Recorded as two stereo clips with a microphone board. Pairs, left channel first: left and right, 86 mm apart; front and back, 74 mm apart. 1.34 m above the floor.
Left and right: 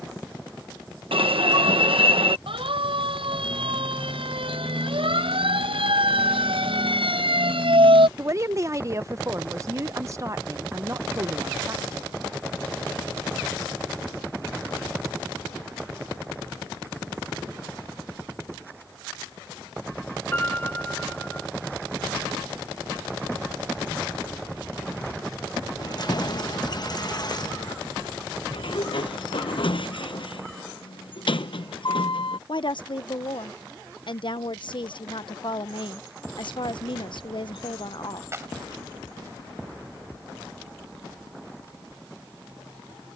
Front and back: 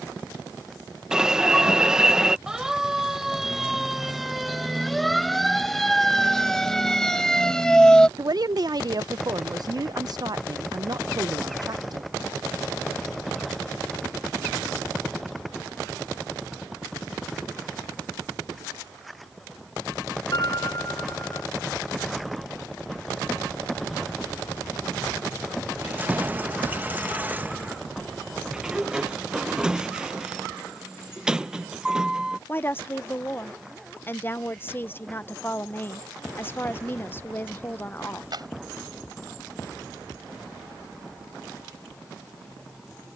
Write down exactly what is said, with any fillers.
To William, the idea of the phone was new and startling and not totally unattractive. Why dost leave the war? And downward ceased he not to follow me, as far as Minos, who lays a hold on all.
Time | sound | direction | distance
1.1 | an alarm | 100° right | ?
2.5 | a siren | 100° right | ?
8.2 | a woman speaking | 145° right | ?
20.3 | a piano | 20° left | ?
25.8 | keys jangling | 115° left | ?
28.5 | a sliding door | 100° left | ?
32.5 | a woman speaking | 60° left | ?
38.3 | a clap | 150° right | ?